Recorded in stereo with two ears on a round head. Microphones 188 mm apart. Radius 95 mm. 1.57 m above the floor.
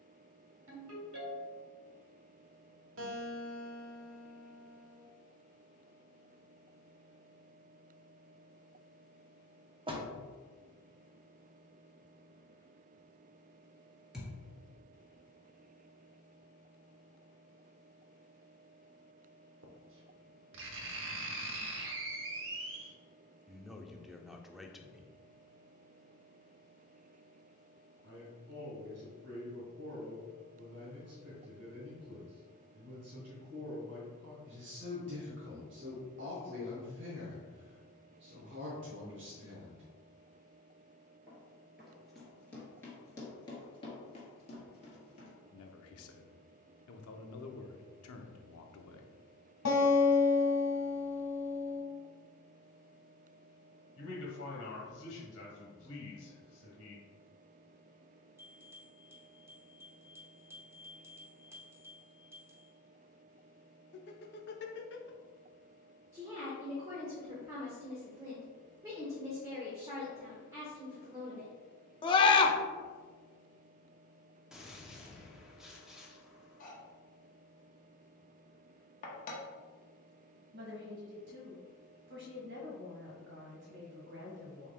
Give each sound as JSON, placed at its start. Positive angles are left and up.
{"t": 0.7, "sound": "a ringtone", "side_deg": -70, "distance_m": 1.9}
{"t": 3.0, "sound": "a guitar", "side_deg": -70, "distance_m": 1.2}
{"t": 9.9, "sound": "a door slam", "side_deg": -25, "distance_m": 0.7}
{"t": 14.1, "sound": "a thud", "side_deg": -5, "distance_m": 1.7}
{"t": 19.6, "sound": "writing", "side_deg": -65, "distance_m": 0.7}
{"t": 23.5, "sound": "a man speaking", "side_deg": 0, "distance_m": 0.5}
{"t": 28.0, "sound": "a man speaking", "side_deg": -80, "distance_m": 2.0}
{"t": 34.5, "sound": "a man speaking", "side_deg": -55, "distance_m": 0.9}
{"t": 41.3, "sound": "running footsteps", "side_deg": -10, "distance_m": 1.9}
{"t": 45.5, "sound": "a man speaking", "side_deg": 80, "distance_m": 0.7}
{"t": 49.6, "sound": "a guitar", "side_deg": 80, "distance_m": 1.5}
{"t": 54.0, "sound": "a man speaking", "side_deg": 60, "distance_m": 1.3}
{"t": 58.4, "sound": "a bell", "side_deg": -15, "distance_m": 0.7}
{"t": 63.9, "sound": "laughter", "side_deg": 50, "distance_m": 0.7}
{"t": 66.1, "sound": "a woman speaking", "side_deg": -15, "distance_m": 1.0}
{"t": 72.0, "sound": "a scream", "side_deg": 25, "distance_m": 0.7}
{"t": 74.5, "sound": "a gunshot", "side_deg": -5, "distance_m": 0.6}
{"t": 76.6, "sound": "cutlery clinking", "side_deg": 40, "distance_m": 1.0}
{"t": 80.5, "sound": "a woman speaking", "side_deg": -65, "distance_m": 1.5}